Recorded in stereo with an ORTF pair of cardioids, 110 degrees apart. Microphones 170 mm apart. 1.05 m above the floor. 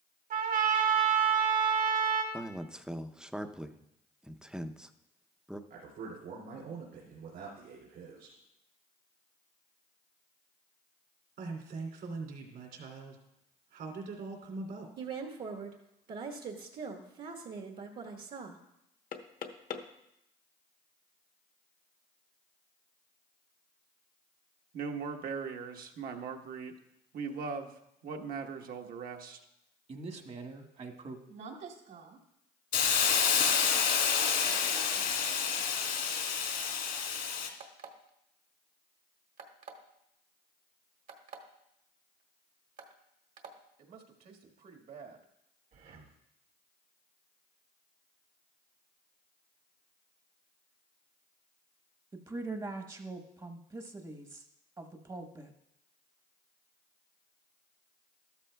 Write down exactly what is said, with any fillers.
Silence fell sharply, intense, broke. I prefer to form my own opinion without the aid of his. I am thankful indeed, my child. How did it all come about? He ran forward, but I stood still, fascinated by what I saw. No more barriers, my Marguerite. We love. What matters all the rest? In this manner, I pro- Nandeska. It must have tasted pretty bad. The preternatural pompicities of the pulpit.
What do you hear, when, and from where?
0.3 s a trumpet: 65° right, 2 m
2.3 s a man speaking: 5° right, 0.6 m
5.7 s a man speaking: 70° right, 3 m
11.4 s a woman speaking: 70° right, 3 m
15.0 s a woman speaking: 60° right, 1.3 m
19.1 s knocking: 50° left, 1.0 m
24.7 s a man speaking: 60° right, 1.1 m
29.9 s a man speaking: 40° right, 1.4 m
31.3 s a woman speaking: 70° right, 2.5 m
32.7 s a hiss: 70° left, 2 m
37.6 s an alarm clock: 55° right, 1.5 m
43.8 s a man speaking: 60° right, 1.7 m
45.7 s breathing: 60° right, 1.7 m
52.1 s a woman speaking: 25° right, 1.0 m